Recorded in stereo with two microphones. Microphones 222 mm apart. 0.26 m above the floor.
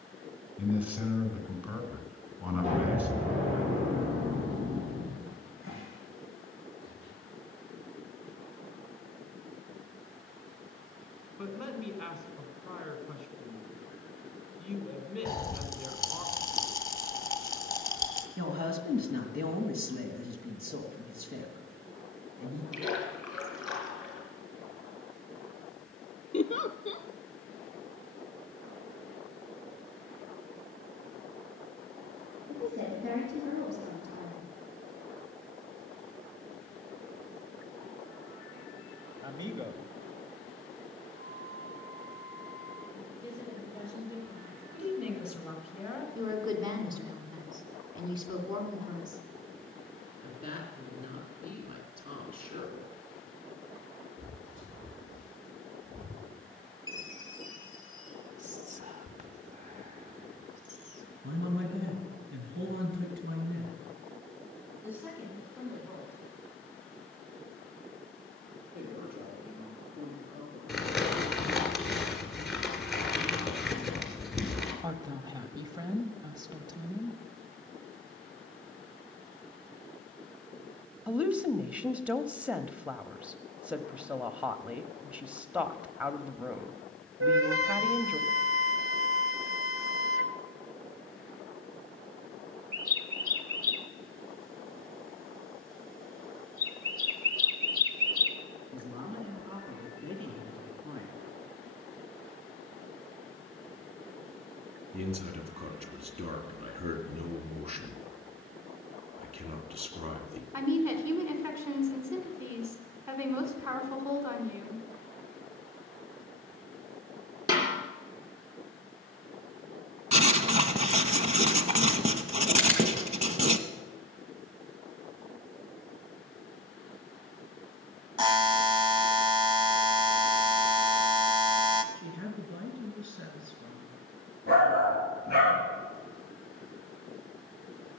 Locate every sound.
0.6 s a man speaking: 5° right (ahead or behind), 3.5 m
2.6 s an explosion: 30° right (ahead or behind), 9 m
5.3 s a cupboard door: 80° right, 6.5 m
11.4 s a man speaking: centre (ahead or behind), 3 m
15.2 s a pop: 15° left (ahead or behind), 1.7 m
18.4 s a woman speaking: 45° right (ahead or behind), 2.5 m
22.7 s a splash: centre (ahead or behind), 5 m
26.3 s a giggle: 35° left (ahead or behind), 0.6 m
32.5 s a woman speaking: 45° right (ahead or behind), 10 m
39.2 s a man speaking: 20° right (ahead or behind), 1.2 m
41.2 s a flute: 50° right (ahead or behind), 3.5 m
42.9 s a woman speaking: 15° right (ahead or behind), 5.5 m
44.7 s a woman speaking: 5° right (ahead or behind), 3 m
46.1 s a woman speaking: 20° right (ahead or behind), 3 m
50.2 s a woman speaking: 25° right (ahead or behind), 3.5 m
54.2 s footsteps: 65° right (ahead or behind), 8 m; by 56.2 s 50° right (ahead or behind), 8 m
56.9 s a chime: 70° right (ahead or behind), 5 m
58.4 s whispering: 35° right (ahead or behind), 1.8 m
61.2 s a man speaking: 55° right (ahead or behind), 2.5 m
64.8 s a woman speaking: 5° right (ahead or behind), 8.5 m
68.7 s a man speaking: 45° right (ahead or behind), 6 m
70.7 s crumpling: centre (ahead or behind), 2 m
74.8 s a woman speaking: 20° right (ahead or behind), 0.9 m
81.1 s a woman speaking: 5° right (ahead or behind), 0.9 m
87.2 s a flute: 80° right, 0.9 m
92.7 s a bird: 40° left (ahead or behind), 0.8 m
98.7 s a man speaking: 25° right (ahead or behind), 2.5 m
104.9 s a man speaking: 30° right (ahead or behind), 2.5 m
110.5 s a woman speaking: 10° right (ahead or behind), 2.5 m
117.5 s a snare drum: 20° right (ahead or behind), 5 m
120.1 s writing: 30° right (ahead or behind), 0.8 m
122.6 s a camera shutter: 5° left (ahead or behind), 3 m
128.2 s a buzzer: 20° right (ahead or behind), 0.8 m
131.9 s a woman speaking: 60° right (ahead or behind), 3.5 m
134.5 s a shout: 50° right (ahead or behind), 4.5 m